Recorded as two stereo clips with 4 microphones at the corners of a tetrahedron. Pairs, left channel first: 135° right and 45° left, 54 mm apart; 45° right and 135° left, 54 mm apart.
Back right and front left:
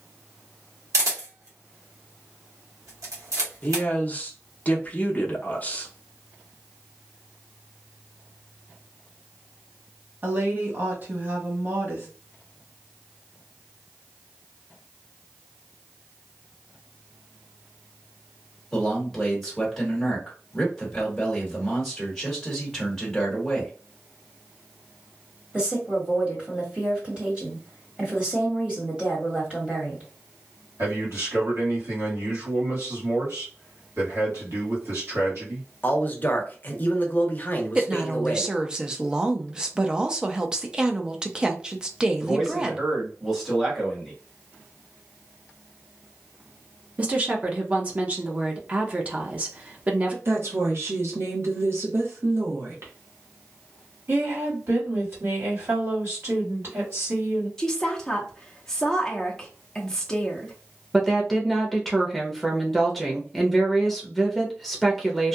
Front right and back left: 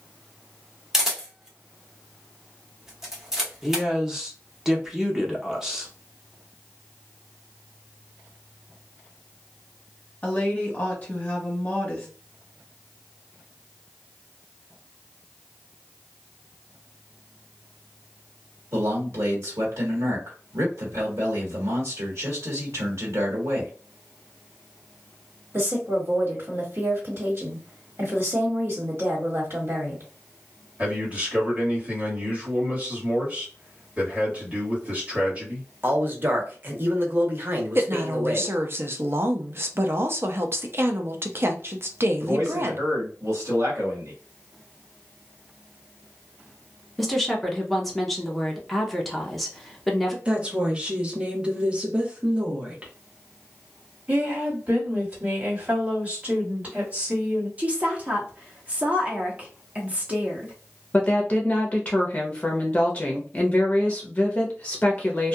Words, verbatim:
He has deputed us. A lady ought to have a modest The long blade swept in an arc, ripped the pale belly of the monster just as he turned to dart away. The sick were avoided from the fear of contagion, and for the same reason the dead were left unburied. Have you discovered anything unusual, Missus Morse, that had to do with this tragedy? All was dark, and even the glow behind was fading away. It not only serves as lungs, but also helps the animal to catch its daily bread. The voice I heard will still echo in me. Mister Shepherd had once mentioned the word advertise, but never... That's why she is named Elizabeth Lloyd. He had been with me, a fellow student at C U. She sat up, saw Eric, and stared. But that did not deter him from indulging in various vivid speculations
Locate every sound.
0.9 s a camera shutter: 50° left, 1.2 m
3.6 s a man speaking: 160° right, 0.7 m
10.2 s a woman speaking: 10° left, 1.2 m
18.7 s a man speaking: 140° left, 1.3 m
25.5 s a woman speaking: 110° left, 1.5 m
30.8 s a man speaking: 75° left, 1.9 m
35.8 s a man speaking: 175° left, 0.8 m
37.8 s a woman speaking: 115° left, 0.5 m
42.2 s a man speaking: 130° left, 1.4 m
47.0 s a woman speaking: 45° left, 0.6 m
50.2 s a woman speaking: 70° left, 1.0 m
54.1 s a woman speaking: 75° left, 1.9 m
57.6 s a woman speaking: 155° left, 0.8 m
60.9 s a woman speaking: 45° right, 0.6 m